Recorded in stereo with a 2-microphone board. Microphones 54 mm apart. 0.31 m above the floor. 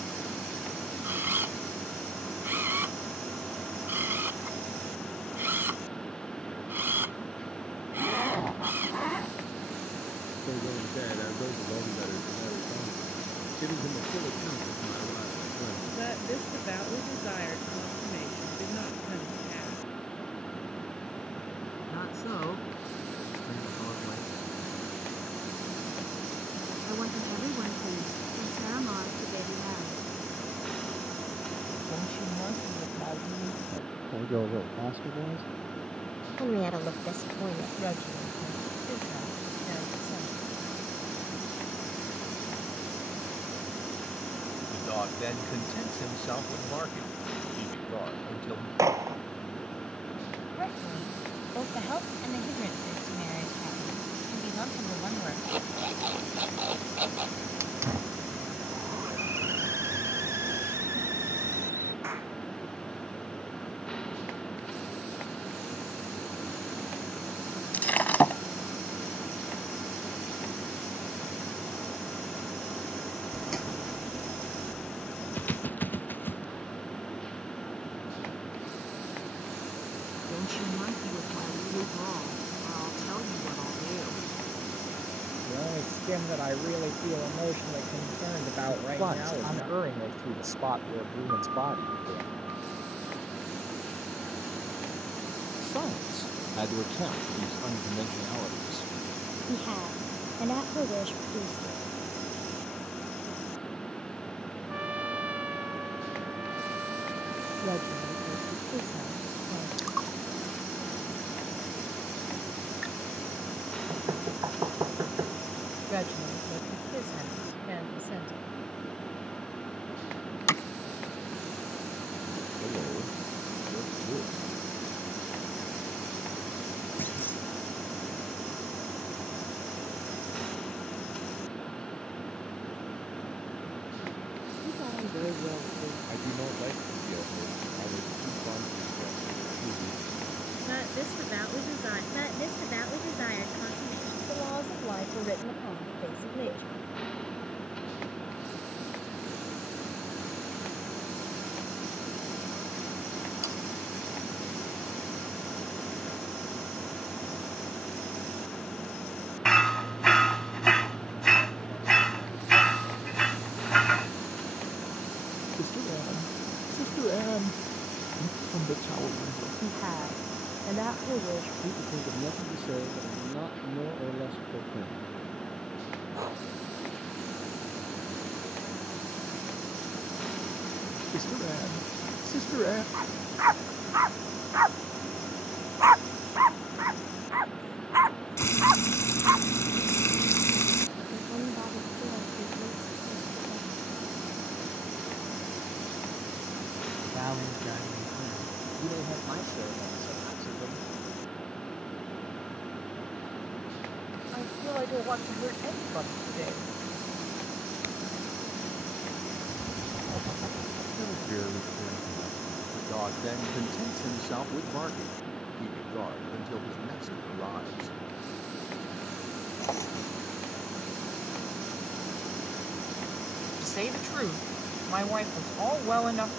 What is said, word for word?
Çocuğun hikayeler böyle longer is another song. Getting him a full account of my life and plans. But this devoutly desired consummation did not come to pass. Not so, said the stream with all voice. I want that everyone sings when Sarah Maud the baby married. don't you want to reply to me? Like Playgirl wrote Oscar boys? Henrietta looked disappointed. Congratulations. Good job. Now, send it. The dog then contents himself with barking, keeping guard until he... Roughly, both the help and the hindrances to marriage happiness can be lumped into one word. That I really feel emotionally concerned about right now is unerringly through the spot where Blumen's body had been. Science had to account for these unconventionalities. He had, and at her wish produced it. Reginald lifted his hand and Reginald lifted his hands and assented. Hello. What's this? You got on very well with it. I do not like to scare her. I was too fond of myself. But this devoutly desired but this devoutly desired consummation. The laws of life were written upon the face of nature. Sister Anne, Sister Anne, look from the tower window. He had. And at her wish, we could think of nothing to say that is not more or less profane. Sister Anne, Sister Anne. Now we're driving home. You don't have my share of episodes. I feel I don't want to hurt anybody today. Have a beer with Grandpa. The dog then contents himself with barking, keeping guard until his master arrives. To say the truth, my wife was all well enough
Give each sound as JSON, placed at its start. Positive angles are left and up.
{"t": 1.0, "sound": "a camera shutter", "side_deg": -45}
{"t": 7.9, "sound": "a zipper", "side_deg": 20}
{"t": 10.4, "sound": "a man speaking", "side_deg": 50}
{"t": 15.9, "sound": "a woman speaking", "side_deg": 30}
{"t": 21.9, "sound": "a man speaking", "side_deg": 70}
{"t": 26.9, "sound": "a woman speaking", "side_deg": -60}
{"t": 31.9, "sound": "a woman speaking", "side_deg": 20}
{"t": 33.7, "sound": "a man speaking", "side_deg": -30}
{"t": 36.4, "sound": "a woman speaking", "side_deg": 15}
{"t": 37.8, "sound": "a woman speaking", "side_deg": 40}
{"t": 44.7, "sound": "a man speaking", "side_deg": 25}
{"t": 48.8, "sound": "a gunshot", "side_deg": -80}
{"t": 50.6, "sound": "a woman speaking", "side_deg": 15}
{"t": 55.5, "sound": "an alarm clock", "side_deg": -30}
{"t": 57.4, "sound": "a hiss", "side_deg": -55}
{"t": 62.0, "sound": "a clap", "side_deg": -50}
{"t": 67.7, "sound": "breaking glass", "side_deg": 30}
{"t": 73.3, "sound": "footsteps", "side_deg": 0}
{"t": 80.3, "sound": "a woman speaking", "side_deg": -5}
{"t": 85.5, "sound": "a man speaking", "side_deg": -45}
{"t": 88.7, "sound": "a man speaking", "side_deg": -75}
{"t": 91.3, "sound": "a piano", "side_deg": -80}
{"t": 95.6, "sound": "a man speaking", "side_deg": 5}
{"t": 99.5, "sound": "a woman speaking", "side_deg": -10}
{"t": 104.7, "sound": "a trumpet", "side_deg": -25}
{"t": 107.6, "sound": "a woman speaking", "side_deg": -60}
{"t": 109.8, "sound": "a splash", "side_deg": -5}
{"t": 113.9, "sound": "knocking", "side_deg": -85}
{"t": 115.9, "sound": "a woman speaking", "side_deg": -35}
{"t": 120.5, "sound": "hammering", "side_deg": 65}
{"t": 122.6, "sound": "a man speaking", "side_deg": -10}
{"t": 127.0, "sound": "a clunk", "side_deg": 35}
{"t": 134.6, "sound": "a woman speaking", "side_deg": -60}
{"t": 136.1, "sound": "a man speaking", "side_deg": -60}
{"t": 140.7, "sound": "a woman speaking", "side_deg": -45}
{"t": 142.1, "sound": "a woman speaking", "side_deg": 45}
{"t": 144.3, "sound": "a woman speaking", "side_deg": 40}
{"t": 146.5, "sound": "a cowbell", "side_deg": -30}
{"t": 153.4, "sound": "sawing", "side_deg": -65}
{"t": 159.4, "sound": "hammering", "side_deg": 10}
{"t": 165.6, "sound": "a man speaking", "side_deg": 40}
{"t": 169.6, "sound": "a woman speaking", "side_deg": -15}
{"t": 171.6, "sound": "a man speaking", "side_deg": -20}
{"t": 176.1, "sound": "breathing", "side_deg": -85}
{"t": 181.1, "sound": "a man speaking", "side_deg": 15}
{"t": 182.9, "sound": "a dog barking", "side_deg": -60}
{"t": 188.4, "sound": "frying", "side_deg": 60}
{"t": 191.0, "sound": "a woman speaking", "side_deg": -75}
{"t": 197.1, "sound": "a man speaking", "side_deg": -55}
{"t": 198.8, "sound": "a man speaking", "side_deg": -80}
{"t": 204.3, "sound": "a woman speaking", "side_deg": -35}
{"t": 207.8, "sound": "a crack", "side_deg": -45}
{"t": 209.5, "sound": "writing", "side_deg": -55}
{"t": 210.9, "sound": "a man speaking", "side_deg": 30}
{"t": 212.7, "sound": "a man speaking", "side_deg": -10}
{"t": 219.6, "sound": "a drawer", "side_deg": 65}
{"t": 223.6, "sound": "a woman speaking", "side_deg": -5}